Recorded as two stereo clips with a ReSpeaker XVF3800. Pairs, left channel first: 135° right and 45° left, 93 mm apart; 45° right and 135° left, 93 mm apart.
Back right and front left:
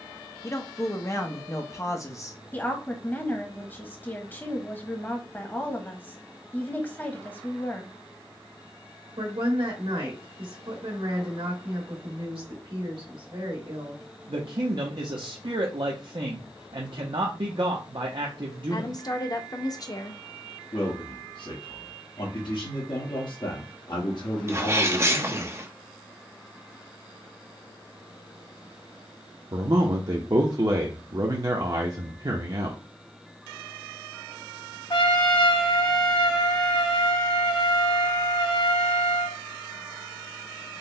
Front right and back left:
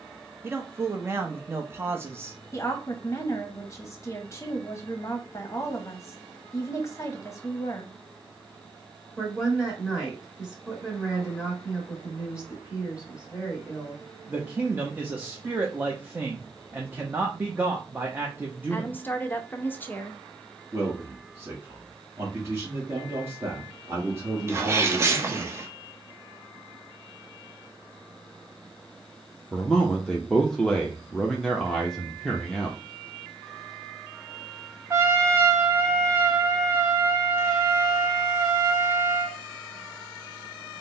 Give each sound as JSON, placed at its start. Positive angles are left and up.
{"t": 0.4, "sound": "a man speaking", "azimuth_deg": -170, "distance_m": 0.8}
{"t": 2.5, "sound": "a woman speaking", "azimuth_deg": -80, "distance_m": 0.9}
{"t": 9.2, "sound": "a woman speaking", "azimuth_deg": 55, "distance_m": 1.7}
{"t": 14.3, "sound": "a man speaking", "azimuth_deg": 70, "distance_m": 0.6}
{"t": 18.7, "sound": "a woman speaking", "azimuth_deg": -105, "distance_m": 0.6}
{"t": 20.7, "sound": "a man speaking", "azimuth_deg": -165, "distance_m": 1.1}
{"t": 24.5, "sound": "a sneeze", "azimuth_deg": 90, "distance_m": 0.8}
{"t": 29.5, "sound": "a man speaking", "azimuth_deg": 35, "distance_m": 0.6}
{"t": 34.9, "sound": "a trumpet", "azimuth_deg": -165, "distance_m": 0.7}